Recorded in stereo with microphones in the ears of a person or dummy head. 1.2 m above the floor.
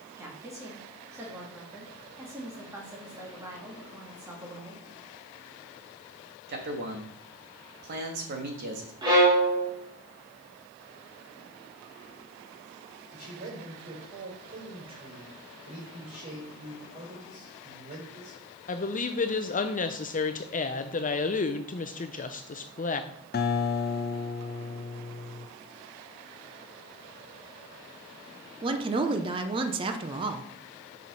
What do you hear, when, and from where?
0.2 s a woman speaking: 15° right (ahead or behind), 1.7 m
6.5 s a man speaking: 55° right (ahead or behind), 1.5 m
9.0 s a violin: 25° right (ahead or behind), 2 m
13.1 s a man speaking: 45° right (ahead or behind), 4.5 m
18.7 s a woman speaking: 35° left (ahead or behind), 0.6 m
23.3 s a guitar: 40° left (ahead or behind), 0.6 m
28.6 s a woman speaking: 30° right (ahead or behind), 0.7 m